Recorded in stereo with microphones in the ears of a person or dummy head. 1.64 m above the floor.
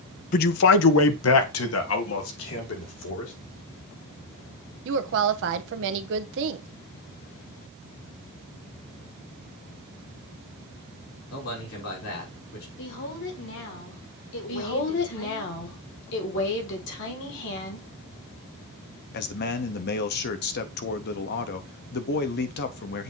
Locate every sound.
0.3 s a man speaking: 45° left (ahead or behind), 0.6 m; by 3.3 s 75° left (ahead or behind), 2.5 m
4.8 s a woman speaking: 70° right (ahead or behind), 0.8 m
11.3 s a man speaking: 85° left, 3 m
12.8 s a woman speaking: 75° left (ahead or behind), 2.5 m
14.5 s a woman speaking: 70° left (ahead or behind), 1.9 m
19.1 s a man speaking: 55° left (ahead or behind), 0.9 m